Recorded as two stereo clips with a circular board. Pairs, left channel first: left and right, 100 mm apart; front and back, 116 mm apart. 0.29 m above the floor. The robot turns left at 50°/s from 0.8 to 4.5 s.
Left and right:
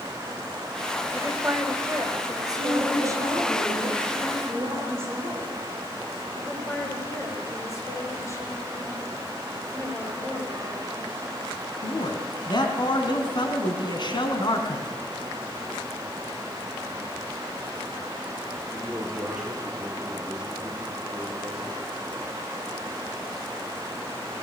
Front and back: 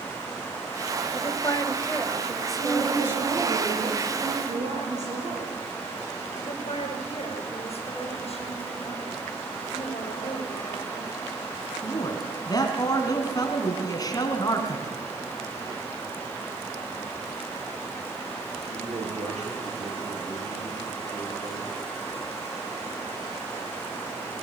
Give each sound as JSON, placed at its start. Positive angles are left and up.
{"t": 1.1, "sound": "a woman speaking", "azimuth_deg": -20, "distance_m": 1.8}
{"t": 2.6, "sound": "a woman speaking", "azimuth_deg": -90, "distance_m": 10.0}
{"t": 6.3, "sound": "a woman speaking", "azimuth_deg": 30, "distance_m": 6.5}
{"t": 11.8, "sound": "a man speaking", "azimuth_deg": 55, "distance_m": 3.0}
{"t": 18.7, "sound": "a man speaking", "azimuth_deg": -170, "distance_m": 7.0}